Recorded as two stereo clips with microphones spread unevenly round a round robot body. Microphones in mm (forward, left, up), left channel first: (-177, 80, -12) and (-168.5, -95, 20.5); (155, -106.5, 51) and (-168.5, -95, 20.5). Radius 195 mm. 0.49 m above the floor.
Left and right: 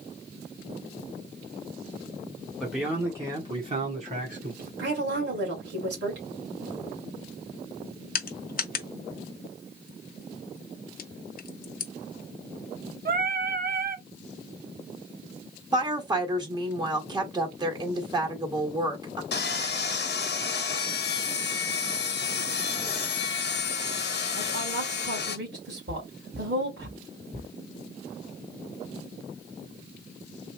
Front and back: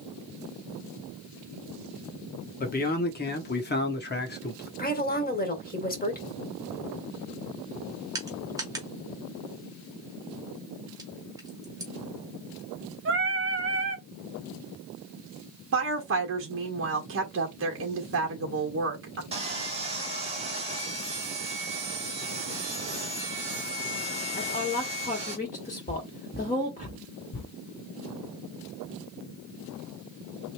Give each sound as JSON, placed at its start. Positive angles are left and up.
{"t": 2.6, "sound": "a man speaking", "azimuth_deg": 30, "distance_m": 1.2}
{"t": 4.8, "sound": "a woman speaking", "azimuth_deg": -65, "distance_m": 1.9}
{"t": 8.2, "sound": "crushing", "azimuth_deg": 100, "distance_m": 0.8}
{"t": 13.1, "sound": "singing", "azimuth_deg": -130, "distance_m": 1.4}
{"t": 15.7, "sound": "a woman speaking", "azimuth_deg": -160, "distance_m": 1.4}
{"t": 19.3, "sound": "sawing", "azimuth_deg": 105, "distance_m": 1.1}
{"t": 24.4, "sound": "a woman speaking", "azimuth_deg": -70, "distance_m": 1.9}
{"t": 25.9, "sound": "footsteps", "azimuth_deg": -75, "distance_m": 2.0}